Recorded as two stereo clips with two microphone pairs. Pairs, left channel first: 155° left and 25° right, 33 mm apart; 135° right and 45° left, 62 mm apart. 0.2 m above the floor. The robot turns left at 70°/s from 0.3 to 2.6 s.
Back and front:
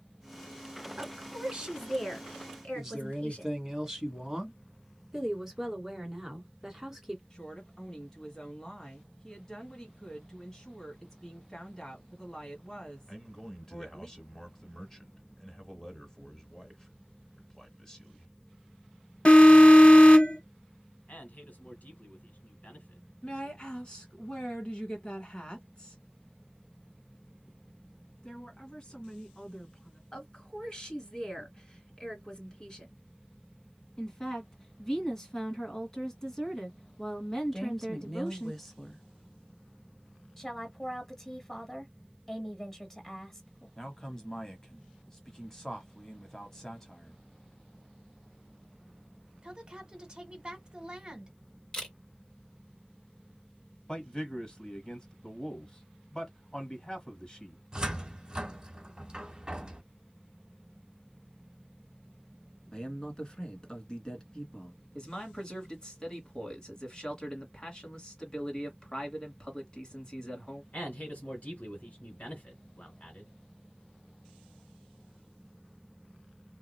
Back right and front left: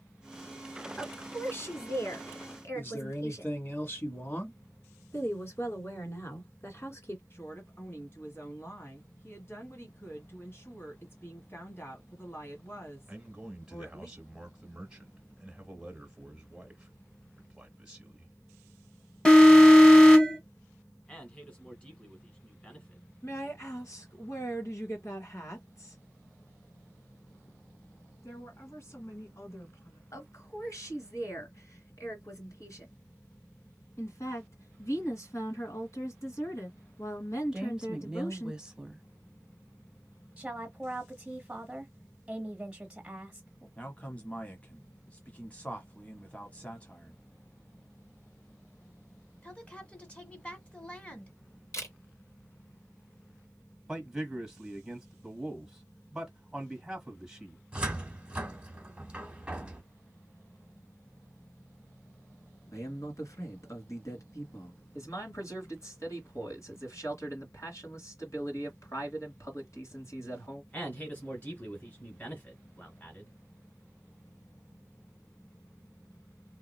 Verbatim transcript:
Of course she's there. Eric was impatient. Is there anything else you want? Billy was well aware now that housekeeping... Short of owning to his own lie, he had done what he could to ensure its being found out for the lie it was. I'm going to or the house of Mark the merchant and have a letter for his wife, replied Vasily. And hate us more deeply with each new benefit. May I ask, where did you get that hat? There were ever so many other planets. Of course she's there. Eric was impatient. In fact, Venus found her altars deserted, while men James turned their McNeil devotion... Whistler. Shall I pour out the tea, Father? Amy ventured to ask. Now comes Mayakin, speaking softly and without satire. Tell the captain to take me back to the land. Fight vigorously against the wolves, but on behalf of the sheep. I am not afraid of the dead people. His mind preserved its steady poise, as if sheltered in the passionless stability of private and public decencies at home. And hate us more deeply with each new benefit, Blount added.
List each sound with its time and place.
1.0 s a woman speaking: 45° right, 2 m; by 3.5 s 160° right, 2 m
2.8 s a man speaking: 100° right, 1.8 m
5.1 s a woman speaking: 100° right, 2.0 m
7.3 s a woman speaking: 140° right, 1.6 m
13.1 s a man speaking: 105° left, 1.1 m
19.2 s an alarm: 155° left, 1.4 m
21.1 s a man speaking: 160° left, 1.9 m
23.2 s a woman speaking: 150° right, 2 m
28.2 s a woman speaking: 140° right, 1.8 m
30.1 s a woman speaking: 145° right, 2.5 m
34.0 s a woman speaking: 135° right, 1.9 m
37.5 s a woman speaking: 90° left, 1.1 m
40.4 s a woman speaking: 85° left, 1.1 m
43.8 s a man speaking: 160° right, 1.3 m
49.4 s a woman speaking: 75° right, 1.6 m
51.7 s a camera shutter: 135° right, 2.5 m
53.9 s a man speaking: 120° left, 1.3 m
57.7 s a cupboard door: straight ahead, 1.1 m
62.7 s a man speaking: 140° right, 2.0 m
65.0 s a man speaking: 145° right, 2.5 m
70.7 s a man speaking: 170° left, 2 m